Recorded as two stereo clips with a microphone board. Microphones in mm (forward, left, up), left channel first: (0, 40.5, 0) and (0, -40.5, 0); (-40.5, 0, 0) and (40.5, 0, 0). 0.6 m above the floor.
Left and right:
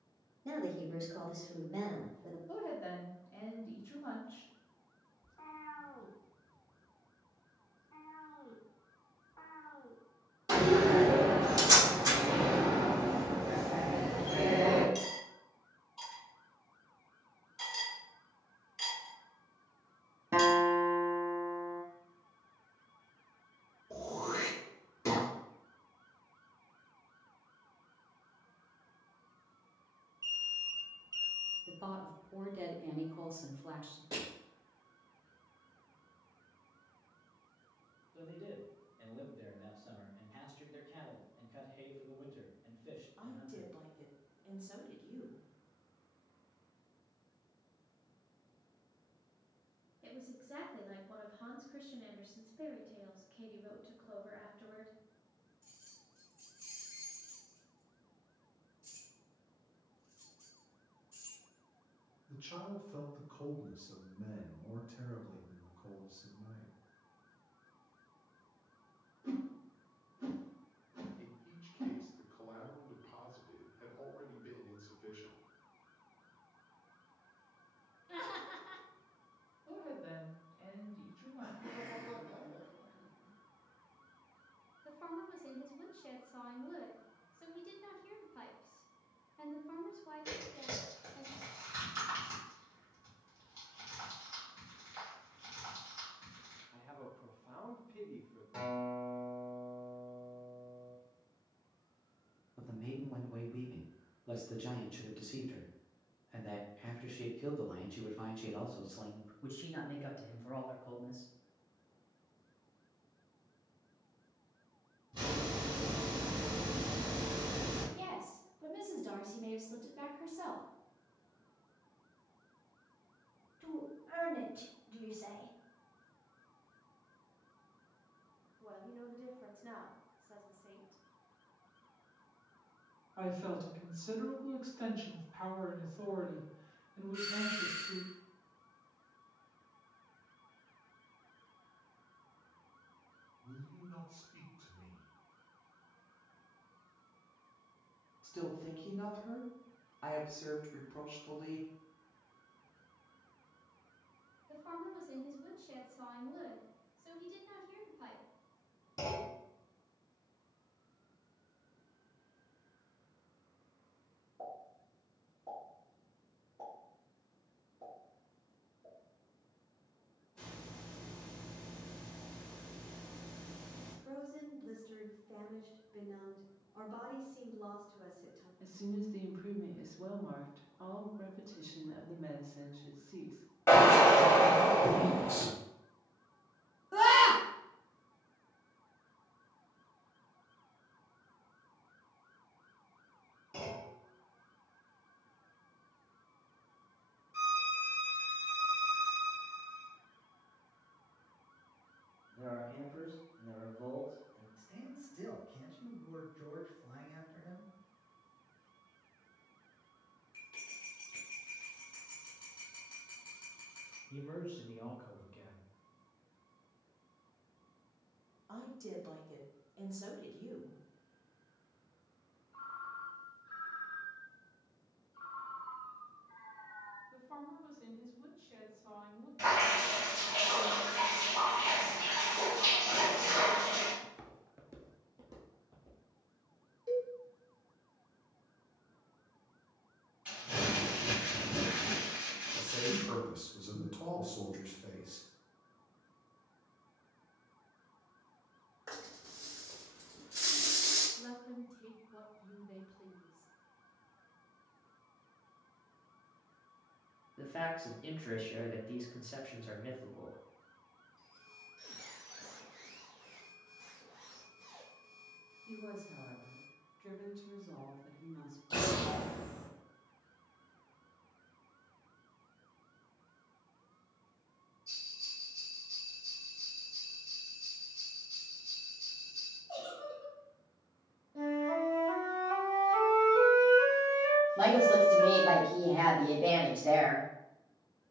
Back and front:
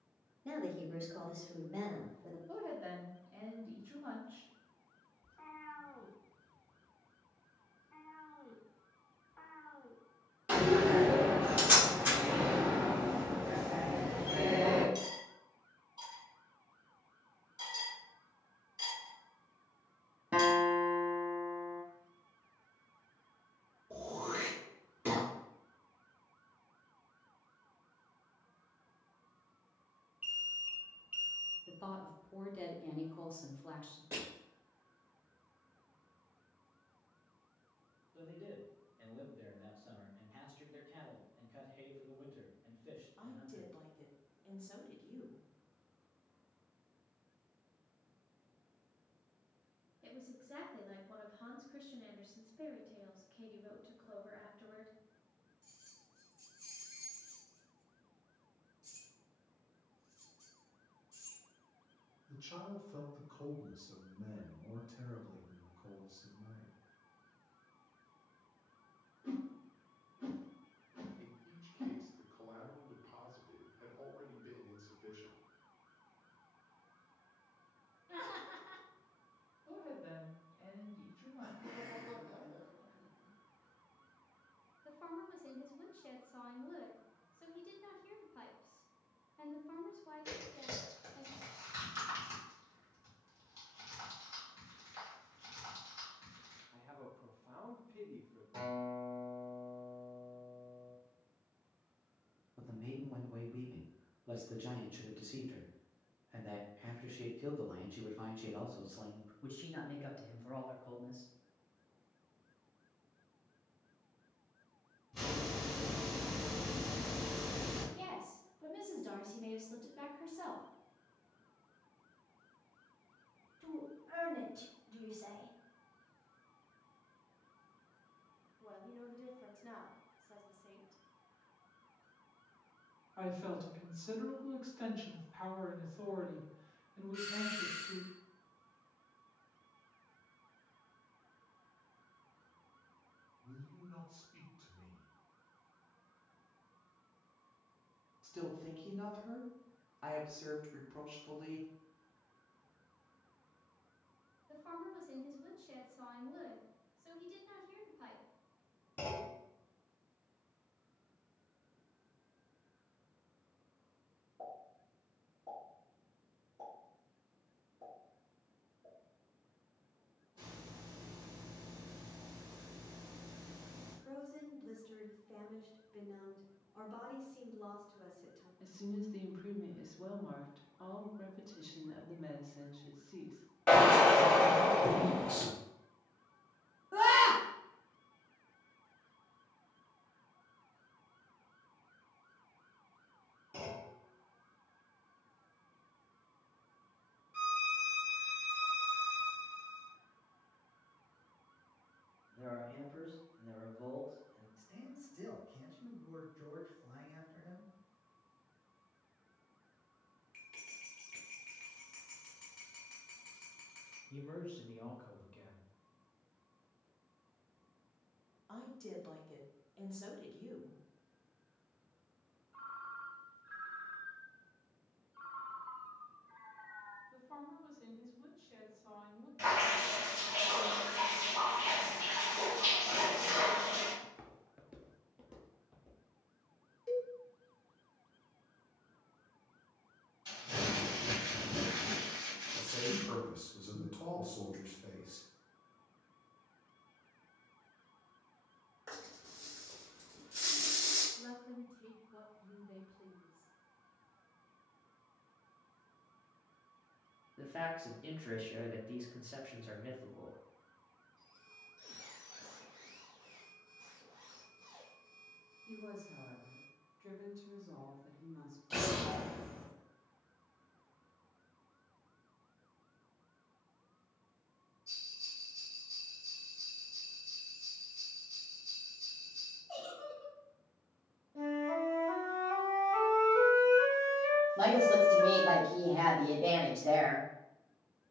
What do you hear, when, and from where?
0.5 s a woman speaking: 65° right, 0.9 m; by 2.4 s 55° right, 2 m
2.5 s a woman speaking: 45° left, 1.0 m
5.2 s a cat meowing: 105° left, 0.7 m
10.5 s a door slam: 65° right, 1.1 m
14.9 s cutlery clinking: 5° left, 0.7 m
20.3 s a guitar: 60° right, 0.5 m
23.9 s throat clearing: 55° left, 1.2 m
30.2 s an alarm: 65° right, 0.8 m
31.7 s a woman speaking: 125° right, 0.6 m
34.1 s crushing: 60° right, 1.6 m
38.1 s a man speaking: 60° right, 1.3 m
43.2 s a woman speaking: 125° right, 0.6 m
50.0 s a woman speaking: 45° right, 0.6 m
55.6 s keys jangling: 35° right, 1.9 m
62.3 s a man speaking: 25° right, 1.8 m
69.2 s a whoosh: 70° right, 1.2 m
71.2 s a man speaking: 25° left, 1.2 m
78.1 s laughter: 10° left, 0.7 m
79.7 s a woman speaking: 160° right, 1.1 m
81.4 s laughter: 15° right, 1.9 m
84.8 s a woman speaking: 140° left, 0.6 m
90.2 s tearing paper: 45° right, 1.4 m
96.7 s a man speaking: 35° right, 0.7 m
98.5 s a guitar: 15° right, 1.7 m
102.6 s a man speaking: 25° left, 0.9 m
109.4 s a man speaking: 130° left, 0.8 m
115.1 s a hiss: 90° right, 1.2 m
117.9 s a woman speaking: 100° right, 0.9 m
123.6 s a woman speaking: 30° right, 1.7 m
128.6 s a woman speaking: 105° right, 0.7 m
133.2 s a woman speaking: 75° right, 1.6 m
137.1 s a doorbell: 100° right, 1.2 m
143.4 s a man speaking: 65° right, 1.1 m
148.2 s a woman speaking: 60° left, 0.7 m
154.5 s a woman speaking: 75° right, 1.5 m
159.0 s a clunk: 120° left, 0.6 m
164.4 s a pop: 40° right, 1.6 m
170.3 s a hiss: 10° left, 1.2 m
174.1 s a woman speaking: 95° right, 1.3 m
178.6 s a woman speaking: 80° right, 0.7 m
183.7 s a drill: 115° left, 0.9 m
186.9 s a scream: 5° left, 0.6 m
193.5 s a clunk: 25° left, 1.2 m
197.3 s a violin: 55° right, 1.1 m
202.3 s a man speaking: 90° right, 0.7 m
204.6 s a man speaking: 15° right, 2.0 m
210.3 s cutlery clinking: 90° left, 1.1 m
214.1 s a man speaking: 130° left, 0.7 m
218.5 s a woman speaking: 100° right, 0.9 m
222.5 s a ringtone: 75° left, 0.9 m
227.1 s a woman speaking: 85° right, 1.1 m
229.4 s dripping: 50° right, 2.0 m
234.0 s footsteps: 10° left, 0.5 m; by 236.0 s 85° right, 1.4 m
236.9 s a cowbell: 100° right, 0.8 m
240.2 s crumpling: 15° right, 1.6 m
242.5 s a man speaking: 145° right, 1.0 m
248.9 s a rattle: 45° right, 1.8 m
251.2 s a woman speaking: 165° left, 0.5 m
257.4 s a man speaking: 35° left, 0.7 m
261.2 s a squeak: 5° right, 1.3 m
265.7 s a woman speaking: 5° right, 1.2 m
268.7 s an explosion: 90° left, 0.7 m
274.9 s a bell: 45° right, 0.9 m
279.7 s a giggle: 90° left, 1.1 m
281.4 s a flute: 50° right, 0.7 m
284.6 s a woman speaking: 25° right, 1.0 m